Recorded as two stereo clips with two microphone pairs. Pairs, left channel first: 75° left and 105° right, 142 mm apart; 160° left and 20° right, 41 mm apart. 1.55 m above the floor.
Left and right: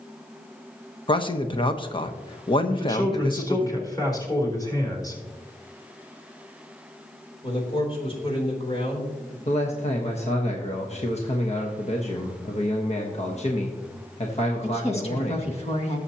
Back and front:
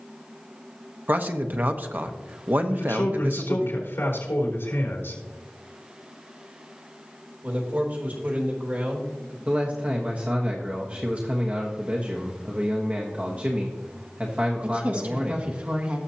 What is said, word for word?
Crossing the Penobscot, one The found the children still Mississippi. kept fast hold of his hands. When the corpse was put in the ground, the last time I saw that girl, she was coming out of the bedroom of a young man called Jimmy at five o'clock in the morning. Above your forehead.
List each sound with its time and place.
1.1 s a man speaking: 20° left, 1.0 m
2.7 s a man speaking: 140° left, 3.5 m
7.4 s a man speaking: 30° left, 3.5 m
9.5 s a man speaking: 35° left, 1.2 m
14.6 s a woman speaking: 30° left, 1.7 m